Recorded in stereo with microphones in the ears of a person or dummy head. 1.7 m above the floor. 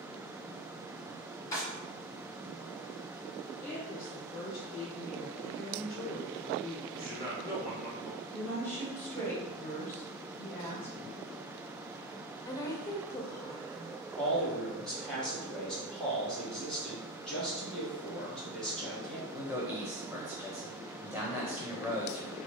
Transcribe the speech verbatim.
It is the first big year. You enjoy it. You want to shoot straight first? Yeah. And I think the all the rooms, passageways, and halls existed just to give form to this gigantic. We'll go east, where it's just down that street road to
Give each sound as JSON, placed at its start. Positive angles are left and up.
{"t": 1.5, "sound": "a drawer", "side_deg": 25, "distance_m": 1.9}
{"t": 3.6, "sound": "a woman speaking", "side_deg": 20, "distance_m": 1.0}
{"t": 7.0, "sound": "a man speaking", "side_deg": 20, "distance_m": 2.0}
{"t": 8.3, "sound": "a woman speaking", "side_deg": 15, "distance_m": 1.7}
{"t": 12.5, "sound": "a woman speaking", "side_deg": 15, "distance_m": 0.5}
{"t": 14.2, "sound": "a man speaking", "side_deg": 5, "distance_m": 1.7}
{"t": 19.3, "sound": "a man speaking", "side_deg": -10, "distance_m": 1.0}